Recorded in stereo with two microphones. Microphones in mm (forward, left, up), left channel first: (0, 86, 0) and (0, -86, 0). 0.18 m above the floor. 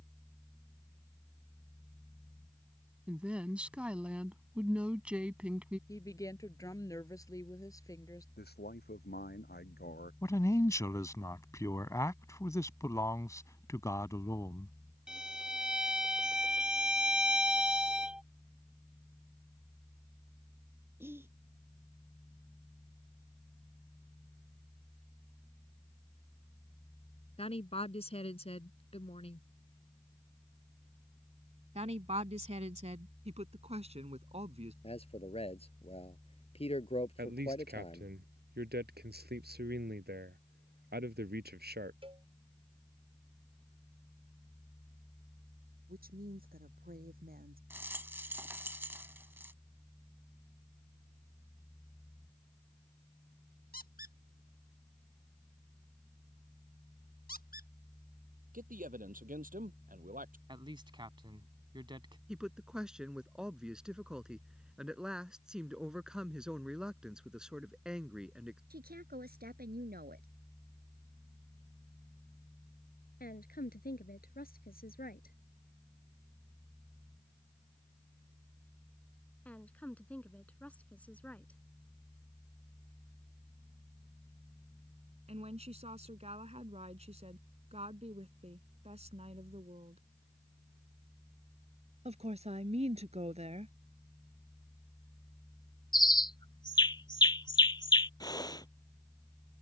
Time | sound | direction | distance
3.1 | a woman speaking | 5° right (ahead or behind) | ?
5.9 | a woman speaking | 20° left (ahead or behind) | ?
8.3 | a man speaking | 70° left (ahead or behind) | ?
10.2 | a man speaking | 20° left (ahead or behind) | ?
15.1 | a violin | 5° right (ahead or behind) | ?
21.0 | whispering | 15° right (ahead or behind) | ?
27.4 | a woman speaking | 35° left (ahead or behind) | ?
31.8 | a woman speaking | 40° right (ahead or behind) | ?
33.2 | a woman speaking | 40° right (ahead or behind) | ?
34.8 | a man speaking | 35° left (ahead or behind) | ?
37.2 | a man speaking | 70° right (ahead or behind) | ?
42.0 | a cowbell | 30° right (ahead or behind) | ?
45.9 | a woman speaking | 60° right (ahead or behind) | ?
47.7 | a rattle | 10° right (ahead or behind) | ?
53.7 | a squeak | 60° left (ahead or behind) | ?
58.5 | a man speaking | 50° right (ahead or behind) | ?
60.5 | a man speaking | 25° right (ahead or behind) | ?
62.3 | a woman speaking | 5° right (ahead or behind) | ?
68.7 | a woman speaking | 65° right (ahead or behind) | ?
73.2 | a woman speaking | 60° left (ahead or behind) | ?
79.5 | a woman speaking | 10° left (ahead or behind) | ?
85.3 | a woman speaking | 40° right (ahead or behind) | ?
92.0 | a woman speaking | 40° right (ahead or behind) | ?
95.9 | a bird | 25° left (ahead or behind) | ?
98.2 | breathing | 20° left (ahead or behind) | ?